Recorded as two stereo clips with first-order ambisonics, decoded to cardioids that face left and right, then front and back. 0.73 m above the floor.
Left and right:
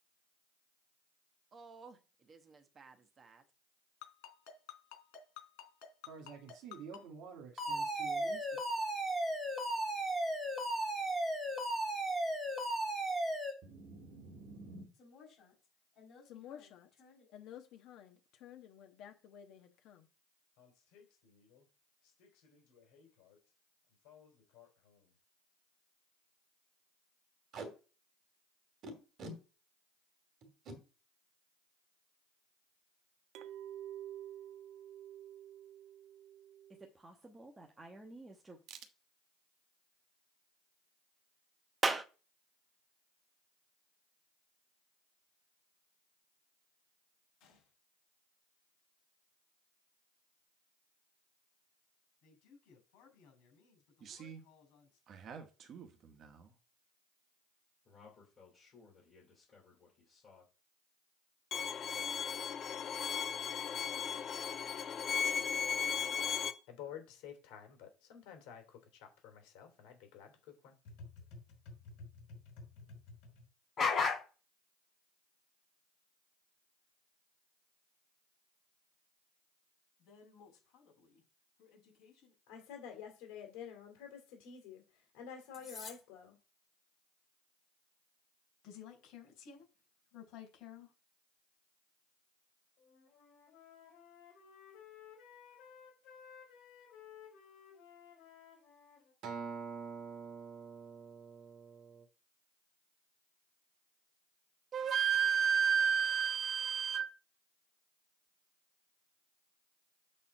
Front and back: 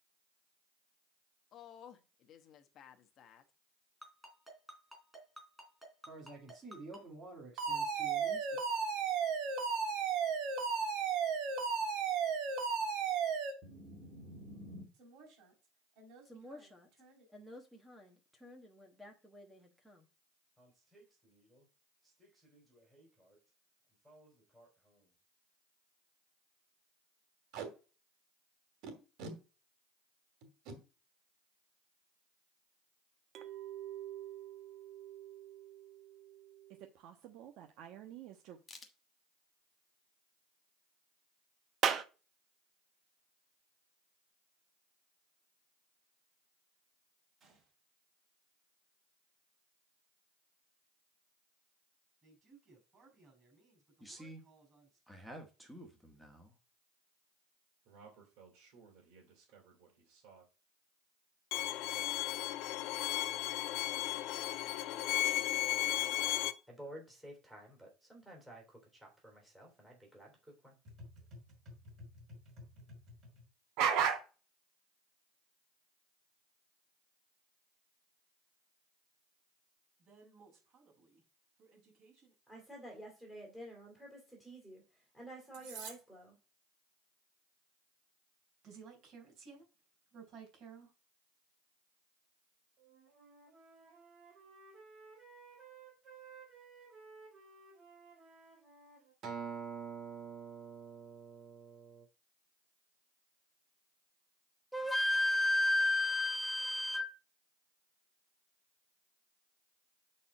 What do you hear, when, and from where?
1.5 s a woman speaking: 35° right, 0.9 m
4.0 s a ringtone: 95° left, 3.5 m
6.1 s a man speaking: 110° right, 1.8 m
7.6 s a fire alarm: 175° right, 3 m
13.6 s a whoosh: 130° right, 2 m
14.9 s a woman speaking: 145° left, 4.5 m
16.2 s a woman speaking: 95° left, 1.0 m
20.6 s a man speaking: 95° left, 3 m
27.5 s tape being pulled: 145° right, 2 m
33.4 s a clink: 130° right, 1.1 m
36.7 s a woman speaking: 170° right, 0.9 m
38.7 s a crack: 75° right, 1.3 m
41.8 s a clap: 155° right, 0.7 m
47.4 s a gunshot: 115° left, 5.5 m
52.2 s a man speaking: 110° left, 6 m
54.0 s a man speaking: 90° right, 1.1 m
57.9 s a man speaking: 155° left, 3 m
61.5 s a violin: 30° left, 0.7 m
66.7 s a man speaking: 95° left, 3 m
70.8 s tapping: 120° left, 6 m
73.8 s a dog barking: 155° left, 2 m
80.0 s a woman speaking: 130° left, 5.5 m
82.5 s a woman speaking: 100° left, 2.5 m
85.5 s cutlery clinking: 155° left, 3 m
88.6 s a woman speaking: 130° left, 4.5 m
92.8 s a flute: 115° left, 4.5 m
99.2 s a guitar: 130° right, 1.6 m
104.7 s a flute: 95° right, 0.6 m